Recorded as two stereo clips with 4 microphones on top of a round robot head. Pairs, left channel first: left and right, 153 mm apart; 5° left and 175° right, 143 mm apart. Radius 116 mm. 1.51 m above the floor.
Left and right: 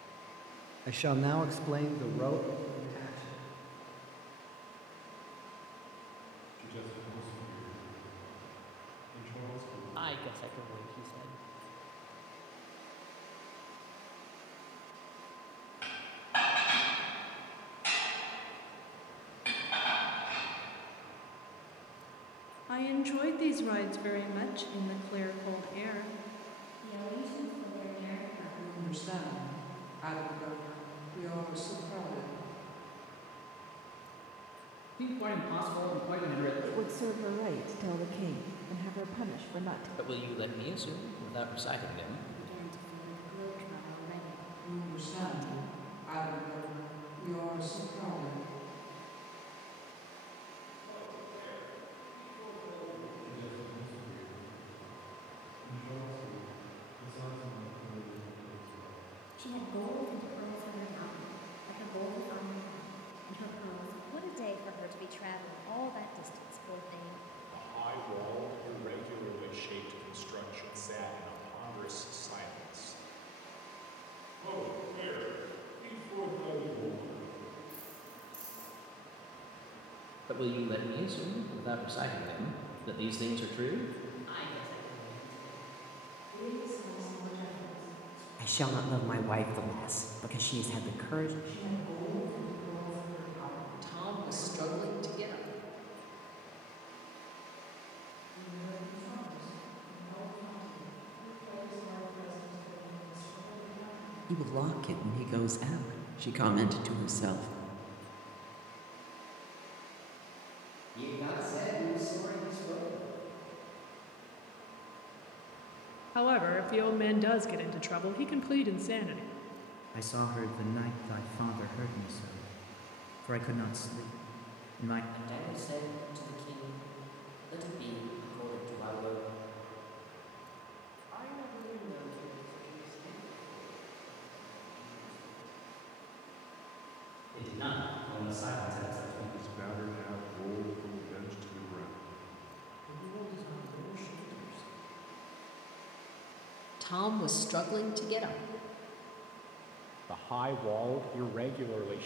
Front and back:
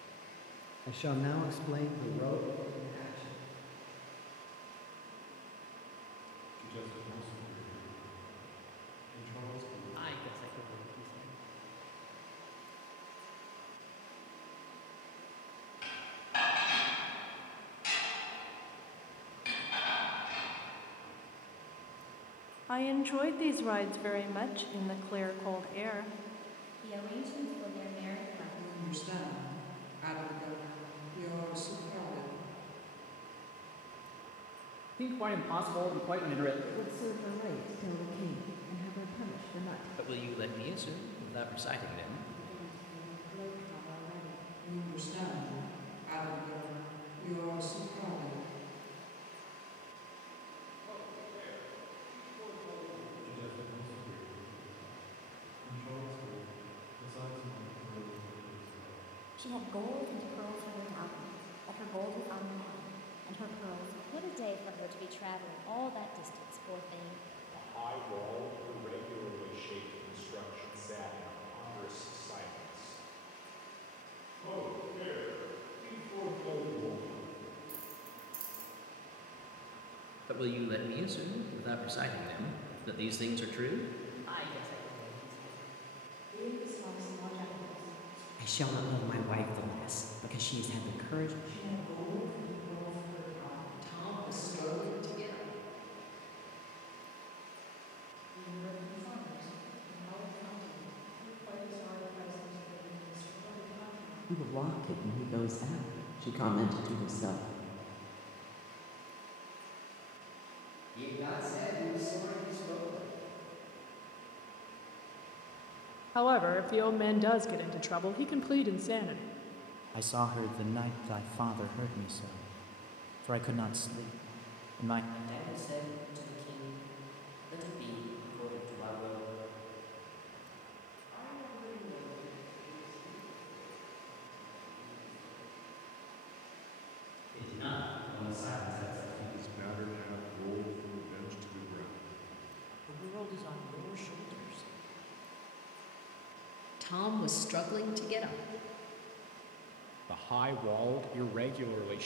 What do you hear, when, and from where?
0.9 s a man speaking: 65° right, 0.7 m; by 3.4 s 20° left, 2 m
6.6 s a man speaking: 50° left, 3.5 m
9.9 s a woman speaking: 30° right, 0.8 m
15.8 s dishes clattering: 15° left, 6 m
22.7 s a woman speaking: 85° left, 0.9 m
26.8 s a woman speaking: 95° left, 2 m
28.6 s a woman speaking: straight behind, 2.0 m
35.0 s a man speaking: 110° left, 1.0 m
36.6 s a woman speaking: 45° right, 0.7 m
40.0 s a man speaking: 35° left, 1.1 m
42.3 s a woman speaking: 95° right, 1.4 m
44.6 s a woman speaking: 170° left, 4 m
50.8 s a man speaking: 90° left, 4 m
53.2 s a man speaking: 130° left, 3 m
59.4 s a woman speaking: 125° left, 1.7 m
64.1 s a woman speaking: 60° left, 0.6 m
67.5 s a man speaking: 80° right, 1.7 m
74.4 s a man speaking: 45° right, 4.5 m
77.7 s keys jangling: 175° left, 2.5 m
80.3 s a man speaking: 160° right, 1.0 m
84.3 s a woman speaking: 115° left, 2.5 m
86.3 s a woman speaking: 105° left, 5.5 m
88.4 s a woman speaking: 15° left, 1.2 m
91.4 s a woman speaking: 10° left, 5.5 m
93.8 s a woman speaking: 30° right, 3 m
98.3 s a woman speaking: 90° left, 3.5 m
104.3 s a woman speaking: 70° right, 1.0 m
110.9 s a man speaking: 40° left, 3.5 m
116.2 s a woman speaking: 70° left, 0.6 m
119.9 s a man speaking: 130° left, 0.7 m
125.1 s a man speaking: 40° left, 3.5 m
131.1 s a woman speaking: 30° right, 4 m
137.3 s a man speaking: 25° right, 4.5 m
139.3 s a man speaking: straight behind, 1.3 m
142.9 s a man speaking: 95° left, 2 m
146.8 s a woman speaking: 30° left, 0.9 m
150.1 s a man speaking: 170° right, 0.5 m